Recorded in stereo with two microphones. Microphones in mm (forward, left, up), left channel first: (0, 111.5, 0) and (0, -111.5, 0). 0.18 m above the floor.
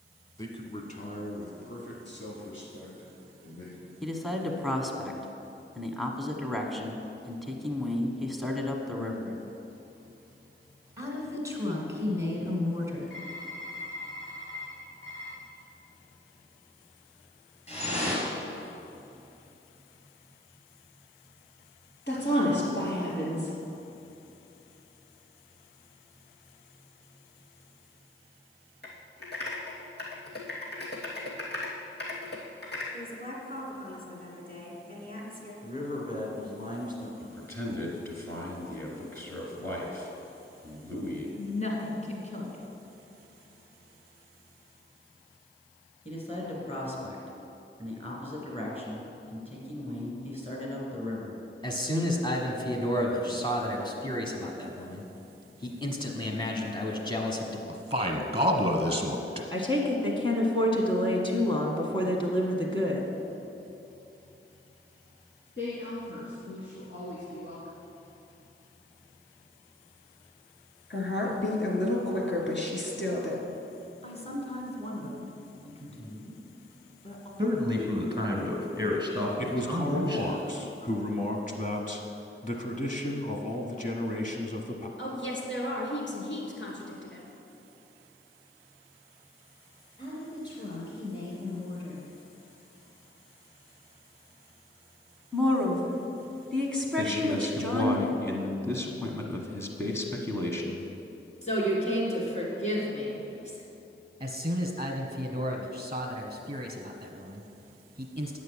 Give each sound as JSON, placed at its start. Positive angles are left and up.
{"t": 0.4, "sound": "a man speaking", "side_deg": 15, "distance_m": 1.2}
{"t": 4.0, "sound": "a man speaking", "side_deg": 0, "distance_m": 1.1}
{"t": 11.0, "sound": "a woman speaking", "side_deg": -15, "distance_m": 2.0}
{"t": 13.1, "sound": "typing on a keyboard", "side_deg": 55, "distance_m": 3.0}
{"t": 17.7, "sound": "dripping", "side_deg": 30, "distance_m": 3.0}
{"t": 22.1, "sound": "a woman speaking", "side_deg": 50, "distance_m": 3.5}
{"t": 28.8, "sound": "typing on a keyboard", "side_deg": 50, "distance_m": 2.0}
{"t": 32.9, "sound": "a woman speaking", "side_deg": 40, "distance_m": 2.5}
{"t": 35.6, "sound": "a man speaking", "side_deg": 40, "distance_m": 2.5}
{"t": 37.2, "sound": "a man speaking", "side_deg": 10, "distance_m": 2.5}
{"t": 41.4, "sound": "a woman speaking", "side_deg": 30, "distance_m": 1.9}
{"t": 46.0, "sound": "a man speaking", "side_deg": 25, "distance_m": 2.5}
{"t": 51.6, "sound": "a man speaking", "side_deg": 20, "distance_m": 1.3}
{"t": 57.7, "sound": "a man speaking", "side_deg": -25, "distance_m": 1.2}
{"t": 59.5, "sound": "a woman speaking", "side_deg": 25, "distance_m": 1.6}
{"t": 65.6, "sound": "a woman speaking", "side_deg": 60, "distance_m": 2.0}
{"t": 70.9, "sound": "a woman speaking", "side_deg": 55, "distance_m": 2.0}
{"t": 74.0, "sound": "a man speaking", "side_deg": 30, "distance_m": 1.9}
{"t": 77.4, "sound": "a man speaking", "side_deg": -20, "distance_m": 2.0}
{"t": 79.4, "sound": "a man speaking", "side_deg": 35, "distance_m": 1.2}
{"t": 85.0, "sound": "a woman speaking", "side_deg": 55, "distance_m": 2.5}
{"t": 90.0, "sound": "a woman speaking", "side_deg": 35, "distance_m": 3.0}
{"t": 95.3, "sound": "a woman speaking", "side_deg": 5, "distance_m": 1.2}
{"t": 97.0, "sound": "a man speaking", "side_deg": 10, "distance_m": 1.2}
{"t": 101.4, "sound": "a woman speaking", "side_deg": 30, "distance_m": 2.5}
{"t": 104.2, "sound": "a man speaking", "side_deg": -25, "distance_m": 1.1}